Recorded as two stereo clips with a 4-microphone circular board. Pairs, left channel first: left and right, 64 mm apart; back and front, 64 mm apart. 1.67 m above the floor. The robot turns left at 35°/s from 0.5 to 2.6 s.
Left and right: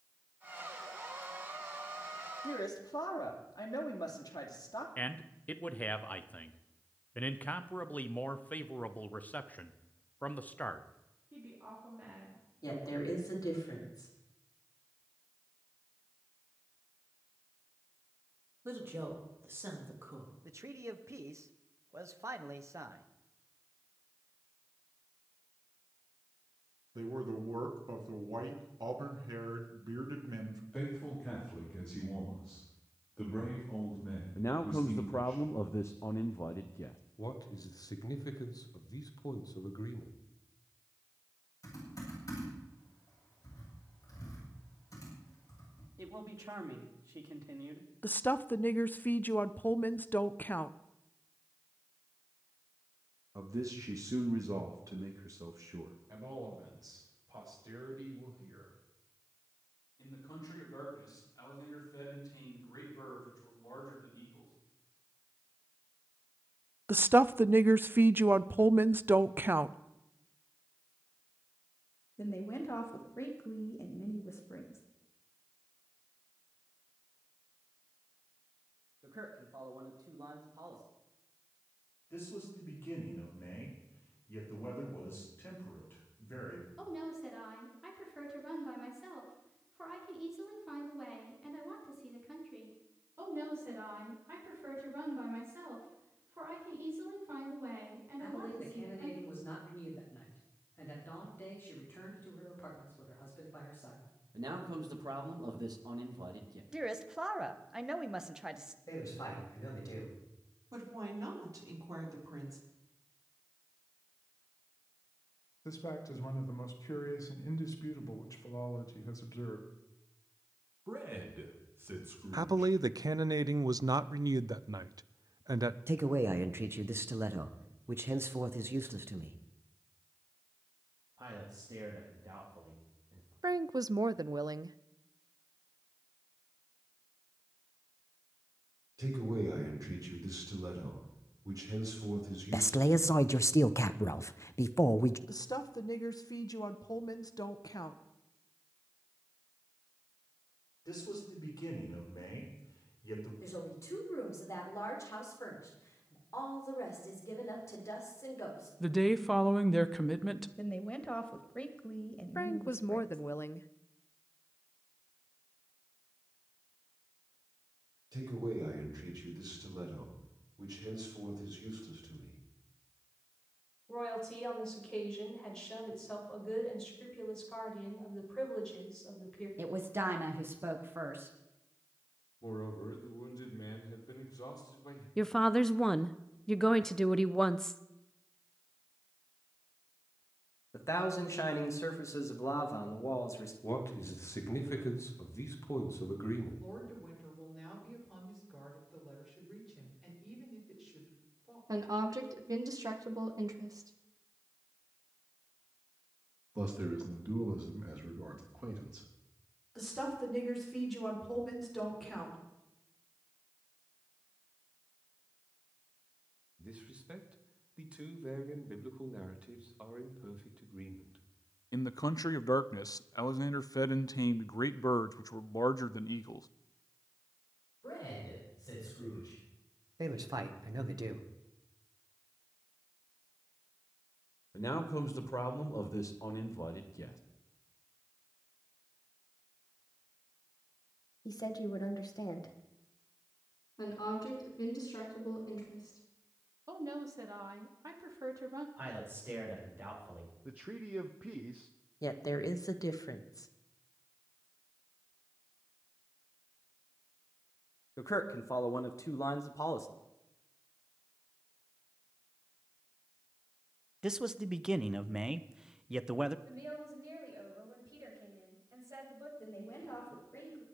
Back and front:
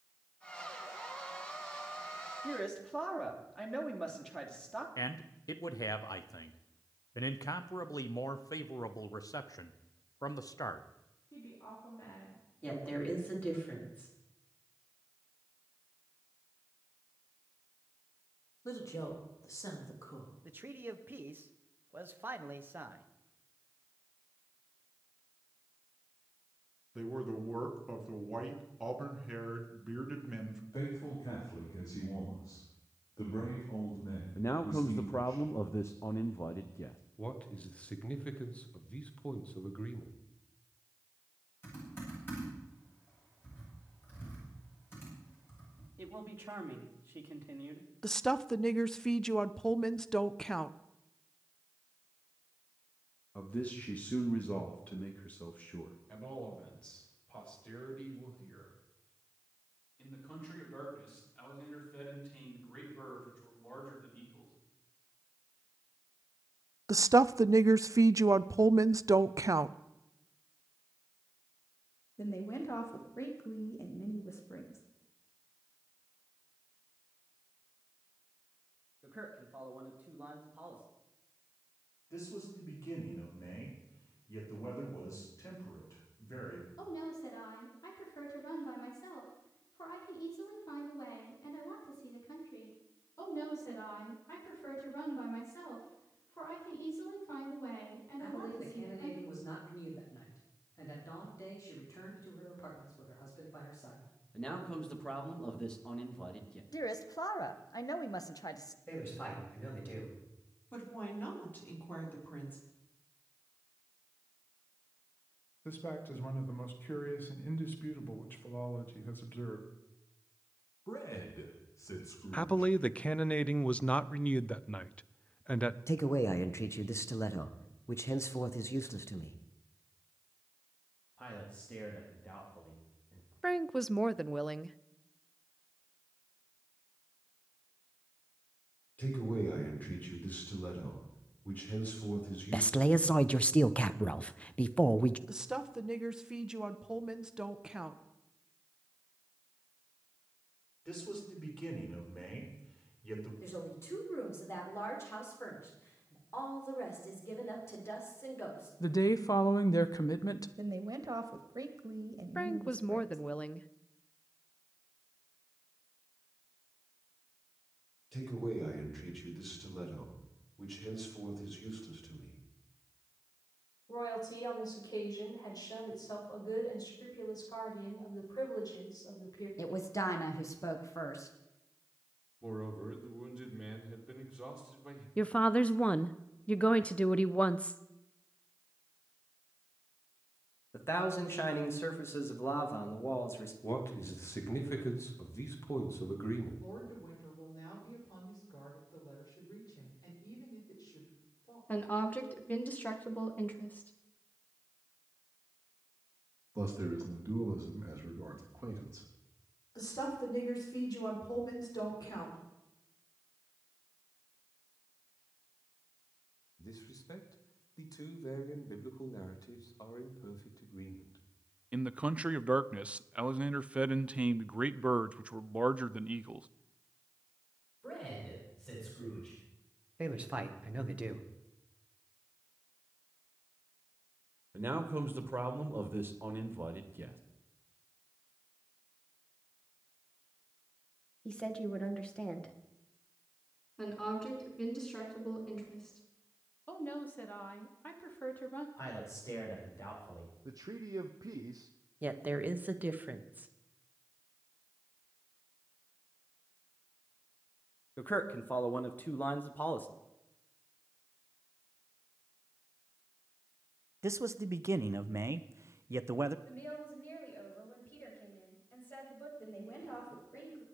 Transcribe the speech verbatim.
Dearest Clara, I know we mustn't try to stop you. And it would have, I think, an incomparably more favorable reception from the start. He'd be awful mad. Yet there is a difference. Little Joe, the son of the cook. The Treaty of Peace was finally signed. They were the work of the white, auburn-haired, bearded men. Faithful Catholic as he was, the brave old man. And now comes the problem of this uninvited guest. What is the significance of these points of agreement? It will be charming, she continued. The stuff the niggers feed you on Pullmans don't count. Of this she soon resolved to make herself sure. At all events, posterity will hear. In the country of darkness, Alexander fed and tamed great birds which were larger than eagles. The stuff the niggers feed you on Pullmans don't count. Then they went off with great glee and many whisperings. The Kirk can follow one of two lines of policy. This was the beginning of May, yet the weather was temperate, very. Oh no, said I. I prefer to run by myself, for I can easily find the way, and I want to see the country. Oh no, said I. I prefer to run by myself, for I can easily find the way, and I want to see the country. The cannonading was not renewed that night, and at dawn of day she returned to her apartments with her husband by her side. And now comes the problem of this uninvited guest. Dearest Clara, I know we mustn't try to... Bears fight, I know they do. But why not? Inquired the prince. This fact is one of the most curious and indisputable which philology has observed. Bread, said Scrooge. Happily, the cannonading was not renewed that night, and at... Take away, I entreat you, this stiletto, which henceforth is useless to me. Pilate stared at him doubtfully. Frank was more than willing. Take away, I entreat you, this stiletto, which henceforth is useless. Best lay aside your steel cap, Ralph, before we... The stuff the niggers feed you on Pullmans don't count. This was the beginning of May, yet the... There's only two rooms of that large house furnished, and all the rest is given up to dusts and ghosts. The day following their commitment... Then they went off with great glee and... Frank was more than willing. Take away, I entreat you, this stiletto, which henceforth is useless to me. Royalty on this occasion had shown itself a good and scrupulous guardian of the privileges of the period. It was Dinah who spoke first. Moreover, the wounded man had been exhausted by... Your father's won. You're going to do what he wants. The thousand shining surfaces of lava on the walls were... What is the significance of these points of agreement? Lord de Winter will now be upon his guard if the letter should reach him, and even if it should fall... An object of indestructible interest. Plus there is no dualism as regards acquaintance. The stuff the niggers feed you on Pullmans don't count. In this respect, the two varying biblical narratives are in perfect agreement. In the country of darkness, Alexander fed and tamed great birds which were larger than eagles. Bread, said Scrooge. Sailors fight, I know they do. And now comes the problem of this uninvited guest. He said you would understand. An object of indestructible interest. Oh no, said I. I prefer to run. Pilate stared at him doubtfully. The Treaty of Peace. Yet there is a difference. The Kirk can follow one of two lines of policy. This was the beginning of May, yet the weather... The meal was nearly over when Peter came in and said the book, then they went off with great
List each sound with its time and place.
2.4 s a woman speaking: 105° left, 3 m; by 4.9 s 100° left, 3 m
5.0 s a man speaking: 155° left, 0.9 m
11.3 s a woman speaking: 150° right, 4 m
12.6 s a woman speaking: 115° left, 5 m
18.6 s a woman speaking: 140° right, 3.5 m
20.4 s a man speaking: 55° right, 1.3 m
26.9 s a man speaking: 80° right, 2 m
30.7 s a man speaking: 165° left, 4.5 m
34.4 s a man speaking: 135° left, 0.8 m
37.2 s a man speaking: 110° left, 1.4 m
41.6 s typing on a keyboard: 125° left, 8.5 m
46.0 s a man speaking: 55° right, 3.5 m
48.0 s a woman speaking: 110° left, 0.5 m
53.4 s a man speaking: 115° right, 1.5 m
56.1 s a man speaking: 105° right, 7 m
60.0 s a man speaking: 120° left, 9.5 m
66.9 s a woman speaking: 30° right, 0.5 m
72.2 s a woman speaking: 140° left, 2.0 m
79.0 s a man speaking: 65° right, 2.5 m
82.1 s a man speaking: 145° left, 5 m
86.8 s a woman speaking: 175° right, 4.5 m
93.2 s a woman speaking: 140° right, 6.5 m
98.2 s a man speaking: 150° left, 4 m
104.3 s a man speaking: 105° right, 3 m
106.7 s a woman speaking: 170° right, 1.3 m
108.9 s a man speaking: 125° left, 8 m
110.7 s a woman speaking: 120° right, 4.5 m
115.7 s a man speaking: 120° left, 2.5 m
120.9 s a man speaking: 145° right, 2.5 m
122.3 s a man speaking: 110° right, 0.5 m
125.9 s a man speaking: 140° right, 1.0 m
131.2 s a man speaking: 110° right, 3 m
133.4 s a woman speaking: 95° right, 0.5 m
139.0 s a man speaking: 115° right, 5 m
142.5 s a man speaking: 115° left, 0.7 m
145.3 s a woman speaking: 80° left, 1.2 m
150.8 s a man speaking: 110° left, 5.5 m
153.4 s a woman speaking: 135° left, 5.5 m
158.8 s a woman speaking: straight behind, 0.9 m
160.6 s a woman speaking: 20° left, 1.6 m
162.3 s a woman speaking: 120° left, 0.6 m
168.1 s a man speaking: 90° right, 6.5 m
173.9 s a woman speaking: 170° left, 6.5 m
179.6 s a woman speaking: 145° right, 1.6 m
182.4 s a man speaking: 95° left, 3 m
185.2 s a woman speaking: 165° left, 0.5 m
190.7 s a man speaking: 130° left, 2.5 m
193.6 s a man speaking: 135° left, 2.5 m
196.5 s a woman speaking: straight behind, 8 m
201.7 s a woman speaking: 115° right, 2.0 m
206.6 s a man speaking: 55° right, 2.5 m
209.8 s a woman speaking: straight behind, 6.5 m
216.6 s a man speaking: 160° right, 2 m
221.7 s a man speaking: 70° left, 0.6 m
227.8 s a man speaking: 115° left, 8.5 m
230.0 s a man speaking: 70° right, 1.9 m
234.5 s a man speaking: 55° left, 1.7 m
241.2 s a woman speaking: 105° left, 1.9 m
243.8 s a woman speaking: 100° left, 5.5 m
246.7 s a woman speaking: 120° right, 3 m
248.8 s a man speaking: 145° right, 6 m
250.4 s a man speaking: 20° right, 0.8 m
252.0 s a woman speaking: 65° left, 1.2 m
258.0 s a man speaking: 120° left, 1.0 m
264.0 s a man speaking: 15° right, 0.8 m
266.4 s a woman speaking: 120° right, 9 m
269.4 s a woman speaking: 145° left, 6.5 m